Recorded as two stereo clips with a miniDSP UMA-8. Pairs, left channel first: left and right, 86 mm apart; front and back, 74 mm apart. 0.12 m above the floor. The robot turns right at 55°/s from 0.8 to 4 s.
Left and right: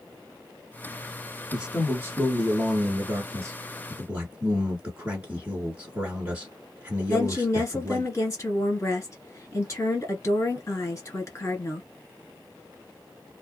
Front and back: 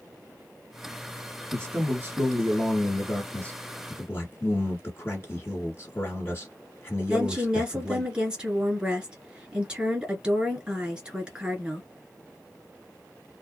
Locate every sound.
1.5 s a man speaking: 160° right, 2 m; by 8.1 s 25° right, 2 m
7.1 s a woman speaking: 110° left, 1.3 m